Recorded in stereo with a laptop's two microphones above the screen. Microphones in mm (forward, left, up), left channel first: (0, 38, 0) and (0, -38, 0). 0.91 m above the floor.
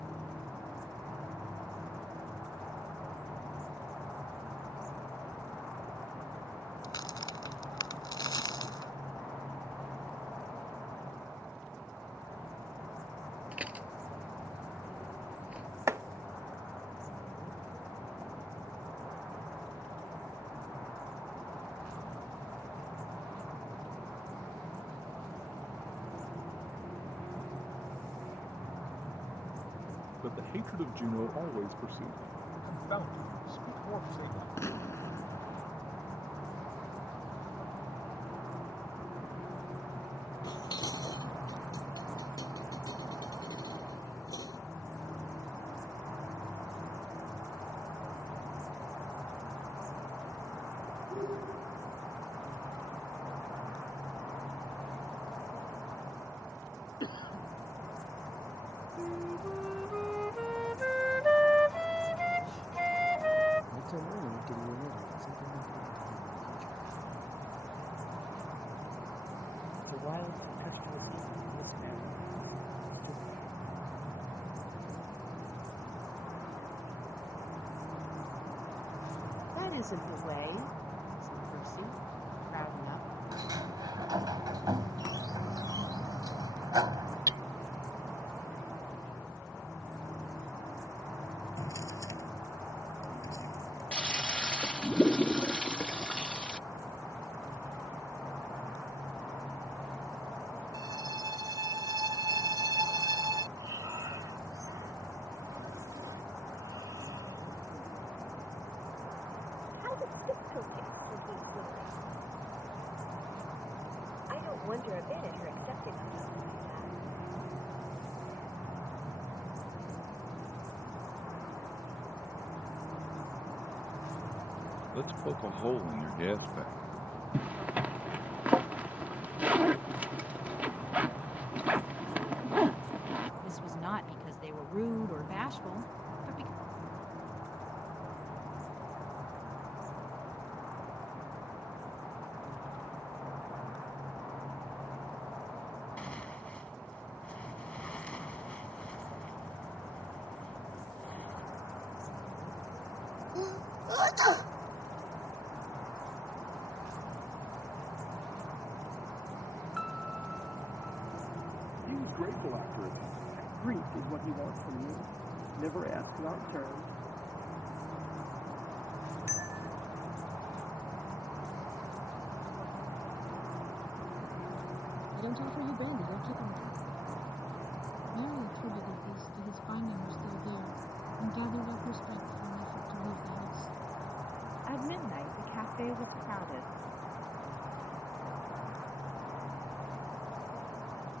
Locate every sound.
6.8 s a crack: 65° left (ahead or behind)
13.5 s dishes clattering: 15° right (ahead or behind)
15.9 s chopping: 35° right (ahead or behind)
30.2 s a man speaking: 30° right (ahead or behind)
32.6 s a man speaking: 70° left (ahead or behind)
34.6 s a gunshot: 40° left (ahead or behind)
40.4 s dishes clattering: 65° left (ahead or behind)
51.1 s a shout: 70° right (ahead or behind)
57.0 s a cough: 80° left
59.0 s a flute: 10° right (ahead or behind)
63.7 s a man speaking: 5° right (ahead or behind)
69.8 s a man speaking: 30° left (ahead or behind)
79.5 s a woman speaking: 40° left (ahead or behind)
83.3 s a sliding door: 60° right (ahead or behind)
87.3 s hammering: 60° right (ahead or behind)
91.6 s a drawer: 45° left (ahead or behind)
93.9 s a toilet flushing: 10° left (ahead or behind)
100.7 s a violin: 60° right (ahead or behind)
103.6 s breathing: 55° right (ahead or behind)
109.7 s a woman speaking: 25° right (ahead or behind)
114.3 s a woman speaking: 20° right (ahead or behind)
124.9 s a man speaking: 20° left (ahead or behind)
127.3 s a zipper: 20° right (ahead or behind)
133.4 s a woman speaking: 5° right (ahead or behind)
146.0 s tearing paper: 15° left (ahead or behind)
153.3 s a sneeze: 65° right (ahead or behind)
159.8 s a piano: 5° left (ahead or behind)
161.9 s a man speaking: 30° right (ahead or behind)
163.5 s a man speaking: 30° left (ahead or behind)
169.3 s a bell: 35° right (ahead or behind)
175.2 s a woman speaking: 75° right (ahead or behind)
178.1 s a woman speaking: 80° left
184.7 s a woman speaking: 20° left (ahead or behind)